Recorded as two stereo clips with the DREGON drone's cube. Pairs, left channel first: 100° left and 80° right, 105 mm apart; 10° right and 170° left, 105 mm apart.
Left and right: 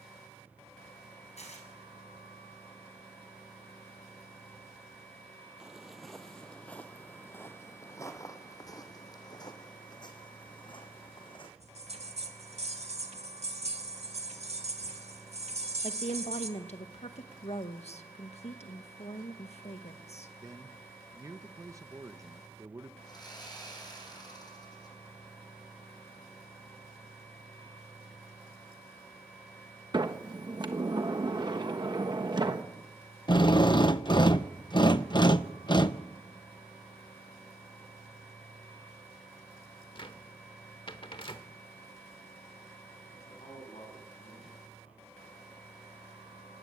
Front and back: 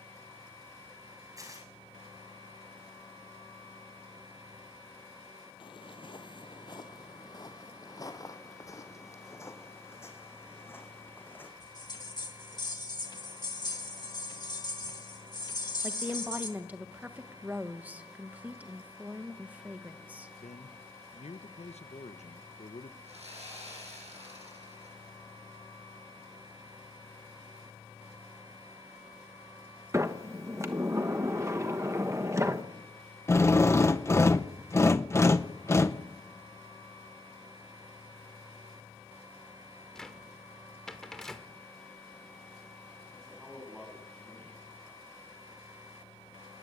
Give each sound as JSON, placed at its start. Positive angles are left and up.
{"t": 1.4, "sound": "tearing paper", "azimuth_deg": 110, "distance_m": 6.5}
{"t": 5.6, "sound": "footsteps", "azimuth_deg": 0, "distance_m": 1.8}
{"t": 11.6, "sound": "a bell", "azimuth_deg": -60, "distance_m": 1.8}
{"t": 15.8, "sound": "a woman speaking", "azimuth_deg": 95, "distance_m": 1.4}
{"t": 20.4, "sound": "a man speaking", "azimuth_deg": -20, "distance_m": 1.1}
{"t": 23.0, "sound": "sawing", "azimuth_deg": 155, "distance_m": 10.0}
{"t": 29.9, "sound": "a sliding door", "azimuth_deg": -125, "distance_m": 1.2}
{"t": 33.3, "sound": "a drill", "azimuth_deg": 50, "distance_m": 0.6}
{"t": 40.0, "sound": "a cupboard door", "azimuth_deg": 75, "distance_m": 1.2}
{"t": 43.1, "sound": "a man speaking", "azimuth_deg": 75, "distance_m": 9.5}